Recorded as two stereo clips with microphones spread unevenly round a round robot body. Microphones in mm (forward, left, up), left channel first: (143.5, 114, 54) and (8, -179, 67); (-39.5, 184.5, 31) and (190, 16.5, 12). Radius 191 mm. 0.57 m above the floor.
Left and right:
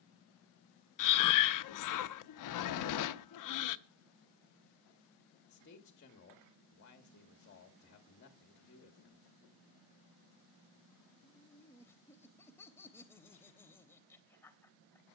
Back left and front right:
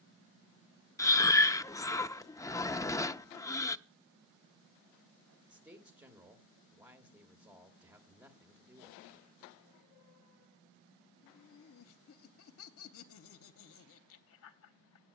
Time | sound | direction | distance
1.0 | breathing | 65° left | 0.7 m
5.5 | a man speaking | 30° left | 1.5 m
11.2 | laughter | 145° left | 0.7 m